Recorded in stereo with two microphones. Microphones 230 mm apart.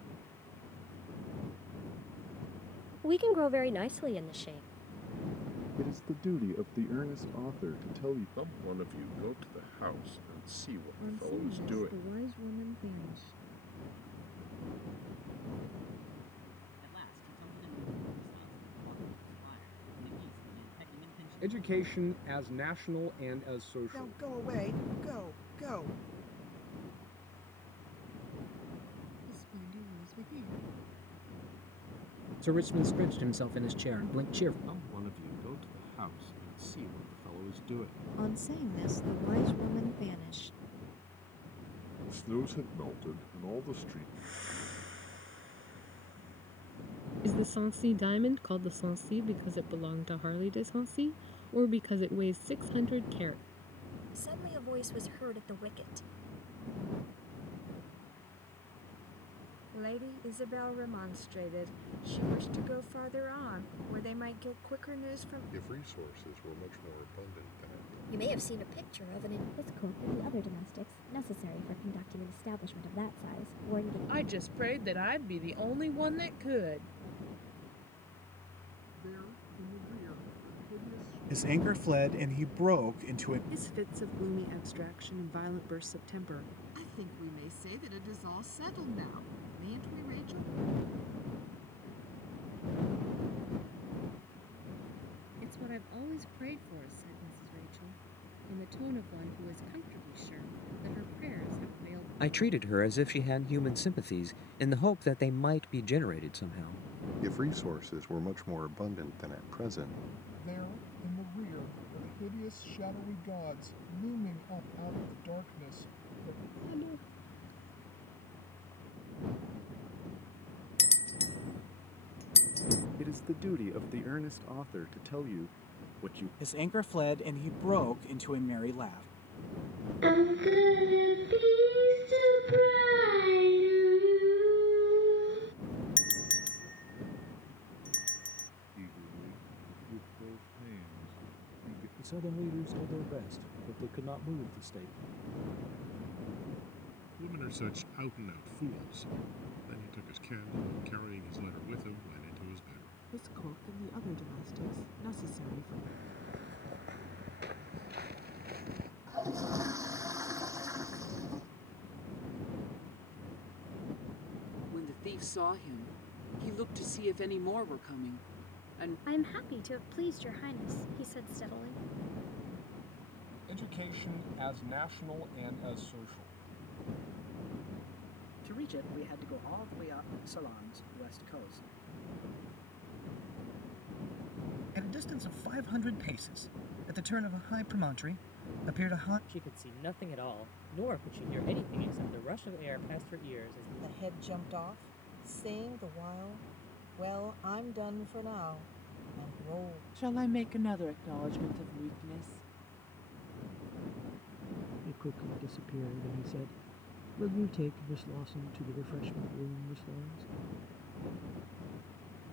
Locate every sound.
3.0 s a woman speaking: 25° right (ahead or behind); by 4.6 s centre (ahead or behind)
5.8 s a man speaking: 15° right (ahead or behind)
8.4 s a man speaking: 70° right (ahead or behind)
11.0 s a woman speaking: 90° right
16.8 s a man speaking: 60° right (ahead or behind)
21.4 s a man speaking: 55° right (ahead or behind)
23.9 s a man speaking: centre (ahead or behind)
29.3 s a woman speaking: 40° right (ahead or behind)
32.4 s a man speaking: 60° right (ahead or behind)
34.7 s a man speaking: 25° right (ahead or behind)
38.2 s a woman speaking: 55° left (ahead or behind)
42.1 s a man speaking: 10° left (ahead or behind)
44.1 s breathing: 60° right (ahead or behind)
47.2 s a woman speaking: 30° right (ahead or behind)
54.1 s a woman speaking: 75° right (ahead or behind)
59.7 s a woman speaking: 70° right (ahead or behind)
65.5 s a man speaking: 45° left (ahead or behind)
68.1 s a woman speaking: 50° left (ahead or behind)
69.6 s a woman speaking: 45° left (ahead or behind)
74.1 s a woman speaking: 45° right (ahead or behind)
79.0 s a woman speaking: 80° right
81.3 s a man speaking: 40° right (ahead or behind)
83.5 s a woman speaking: 60° right (ahead or behind)
86.8 s a woman speaking: 75° right (ahead or behind)
95.4 s a woman speaking: 55° right (ahead or behind)
102.2 s a man speaking: 45° left (ahead or behind)
107.2 s a man speaking: 15° right (ahead or behind)
110.4 s a woman speaking: 40° left (ahead or behind)
116.4 s a child speaking: 60° left (ahead or behind)
120.8 s a bell: 25° left (ahead or behind)
123.0 s a man speaking: 10° right (ahead or behind)
126.4 s a man speaking: 25° left (ahead or behind)
130.0 s singing: 55° right (ahead or behind)
136.0 s a doorbell: 55° left (ahead or behind)
138.8 s a man speaking: 55° right (ahead or behind)
142.0 s a man speaking: 15° right (ahead or behind)
147.2 s a man speaking: 45° right (ahead or behind)
153.1 s a woman speaking: 15° left (ahead or behind)
155.9 s footsteps: 55° right (ahead or behind); by 158.9 s 40° right (ahead or behind)
159.1 s a toilet flushing: 15° right (ahead or behind)
164.7 s a woman speaking: 65° left (ahead or behind)
169.1 s a woman speaking: 55° left (ahead or behind)
173.5 s a man speaking: 25° right (ahead or behind)
178.4 s a man speaking: 80° left
184.8 s a man speaking: 60° right (ahead or behind)
189.3 s a man speaking: 35° left (ahead or behind)
193.8 s a woman speaking: 25° right (ahead or behind)
199.9 s a woman speaking: centre (ahead or behind)
204.8 s a man speaking: 5° right (ahead or behind)